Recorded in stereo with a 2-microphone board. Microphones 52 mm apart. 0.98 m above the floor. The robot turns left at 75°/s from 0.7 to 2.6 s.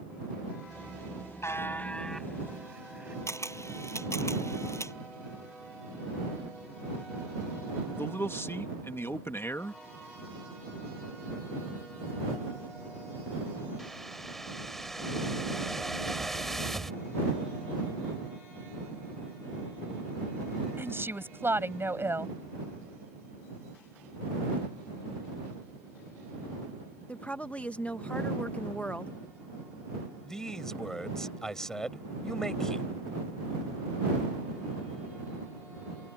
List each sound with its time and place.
1.4 s a buzzer: 60° left (ahead or behind); by 3.2 s 25° right (ahead or behind)
3.3 s a camera shutter: 65° left (ahead or behind)
7.9 s a man speaking: 50° left (ahead or behind)
13.8 s a whoosh: 5° left (ahead or behind)
20.8 s a woman speaking: 45° right (ahead or behind)
27.1 s a woman speaking: 25° left (ahead or behind)
30.2 s a man speaking: 10° left (ahead or behind)